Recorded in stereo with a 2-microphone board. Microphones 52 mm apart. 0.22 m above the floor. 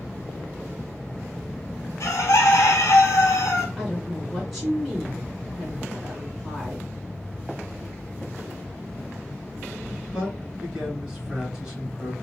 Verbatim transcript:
I don't know what you mean, Henrietta replied. But, began Miss Frances in protest.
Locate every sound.
2.0 s a bird: 65° left (ahead or behind), 1.4 m
3.8 s a woman speaking: 10° right (ahead or behind), 2.5 m
10.1 s a man speaking: 20° right (ahead or behind), 3 m